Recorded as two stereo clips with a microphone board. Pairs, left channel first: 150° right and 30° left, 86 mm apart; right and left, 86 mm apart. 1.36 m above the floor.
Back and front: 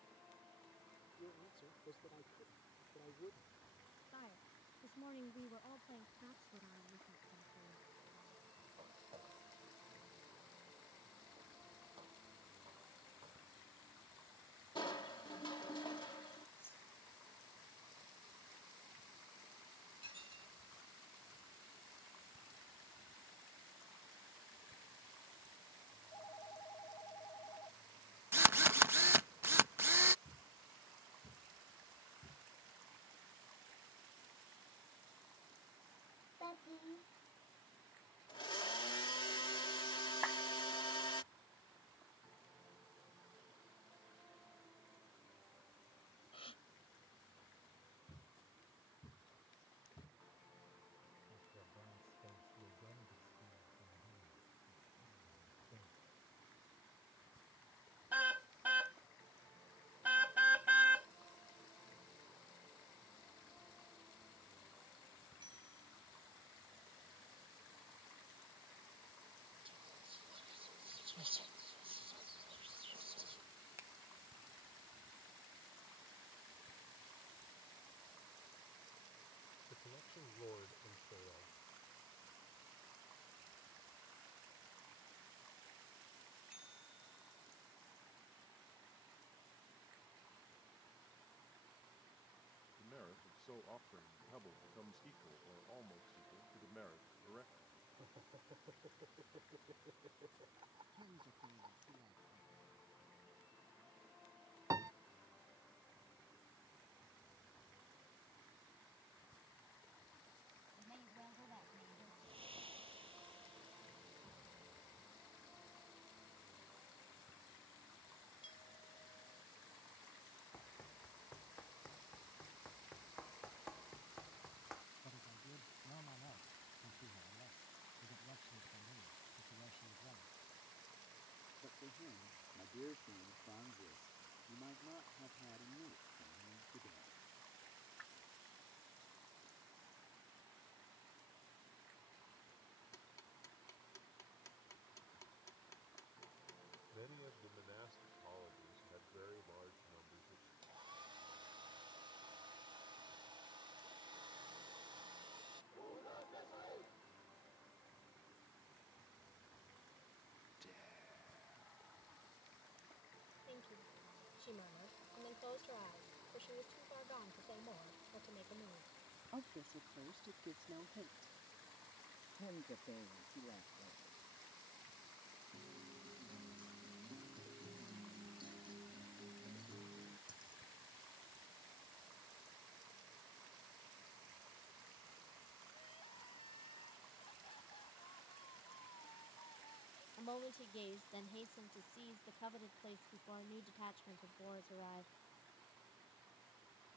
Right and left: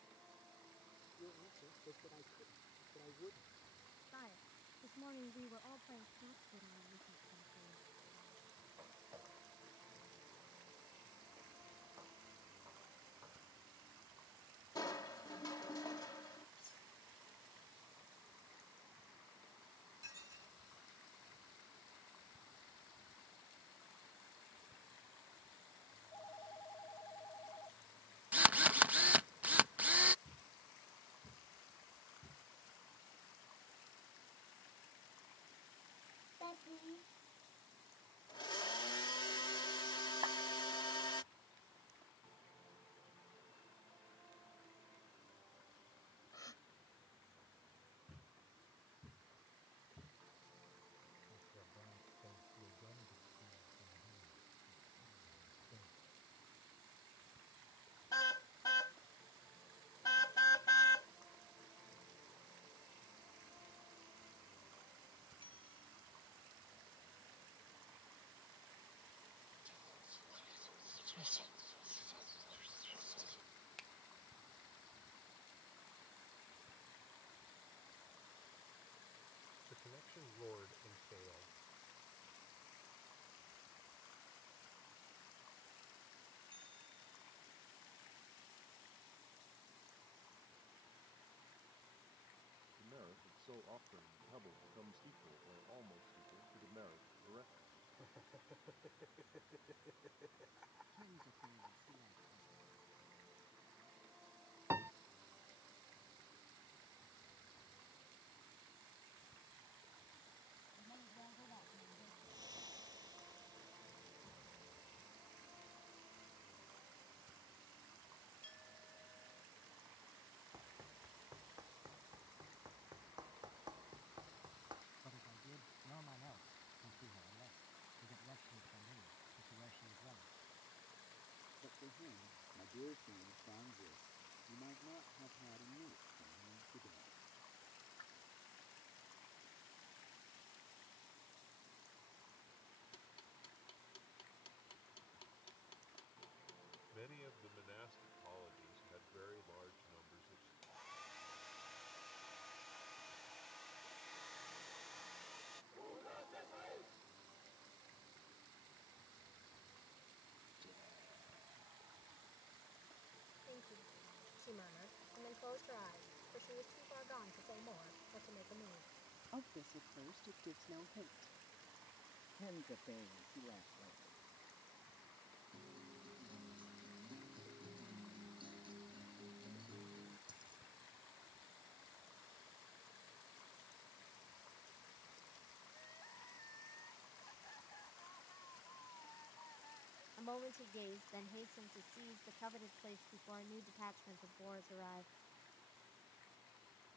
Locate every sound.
1.2 s a man speaking: 140° right
4.1 s a woman speaking: 145° right
6.2 s a woman speaking: 95° left
8.8 s footsteps: 30° left
14.8 s crushing: 130° right
16.6 s cutlery clinking: 85° right
20.0 s dishes clattering: 40° left
25.9 s a phone ringing: 130° right
28.3 s a drill: 40° left
30.2 s a thud: straight ahead
36.4 s a child speaking: 115° right
38.3 s a blender: 125° right
40.2 s a clap: 120° left
46.3 s a gasp: 140° right
48.1 s a thud: 175° left
51.3 s a man speaking: 30° right
58.1 s a car horn: 40° right
65.4 s a bell: 65° left
69.7 s whispering: 15° left
73.8 s a finger snap: 5° right
79.7 s a man speaking: 160° right
86.5 s a bell: 110° left
92.8 s a man speaking: 125° left
97.9 s laughter: 5° left
100.9 s a man speaking: 60° left
104.7 s a piano: 45° left
110.8 s a woman speaking: 45° right
112.2 s breathing: 45° left
118.4 s a clink: 165° right
120.5 s running footsteps: 150° left; by 124.8 s 120° left
125.0 s a man speaking: 165° right
131.6 s a man speaking: 65° right
138.0 s a whoosh: 70° right
142.9 s ticking: 100° right
146.9 s a man speaking: 10° right
150.6 s a hair dryer: 5° right
155.7 s a shout: 175° left
160.6 s whispering: 120° left
163.5 s a woman speaking: 150° right
169.3 s a woman speaking: 55° left
172.3 s a man speaking: 150° right
175.5 s a guitar: 60° left
180.3 s a dropped coin: 60° left
185.7 s crying: 140° right
190.2 s a woman speaking: 150° right